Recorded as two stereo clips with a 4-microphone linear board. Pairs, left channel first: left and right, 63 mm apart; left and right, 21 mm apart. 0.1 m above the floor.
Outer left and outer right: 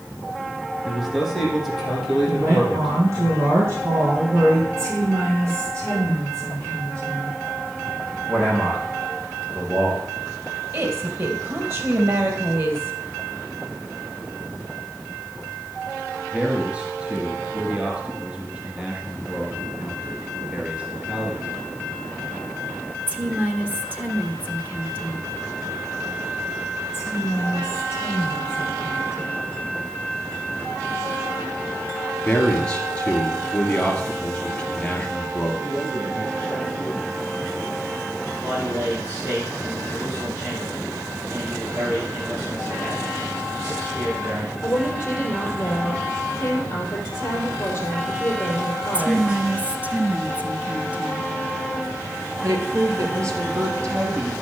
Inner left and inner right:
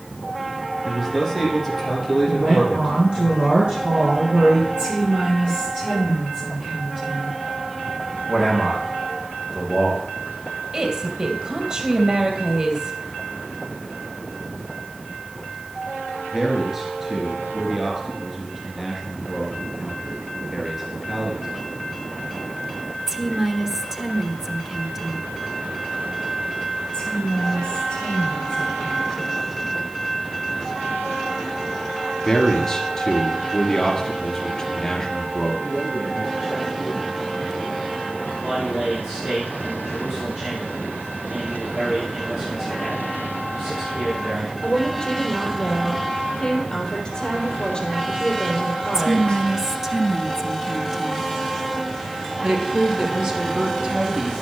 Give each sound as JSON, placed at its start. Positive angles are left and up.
{"t": 0.8, "sound": "a man speaking", "side_deg": 0, "distance_m": 5.0}
{"t": 2.3, "sound": "a woman speaking", "side_deg": -50, "distance_m": 5.5}
{"t": 4.8, "sound": "a woman speaking", "side_deg": -50, "distance_m": 7.5}
{"t": 8.3, "sound": "a man speaking", "side_deg": -25, "distance_m": 5.0}
{"t": 10.7, "sound": "a woman speaking", "side_deg": -45, "distance_m": 2.5}
{"t": 16.3, "sound": "a man speaking", "side_deg": -20, "distance_m": 1.7}
{"t": 23.1, "sound": "a woman speaking", "side_deg": -25, "distance_m": 1.3}
{"t": 26.9, "sound": "a woman speaking", "side_deg": 40, "distance_m": 2.5}
{"t": 32.2, "sound": "a man speaking", "side_deg": 15, "distance_m": 2.5}
{"t": 35.6, "sound": "a man speaking", "side_deg": -50, "distance_m": 9.0}
{"t": 38.2, "sound": "a man speaking", "side_deg": -20, "distance_m": 8.0}
{"t": 44.6, "sound": "a woman speaking", "side_deg": 35, "distance_m": 3.5}
{"t": 48.9, "sound": "a woman speaking", "side_deg": -25, "distance_m": 1.1}
{"t": 52.4, "sound": "a woman speaking", "side_deg": -50, "distance_m": 3.0}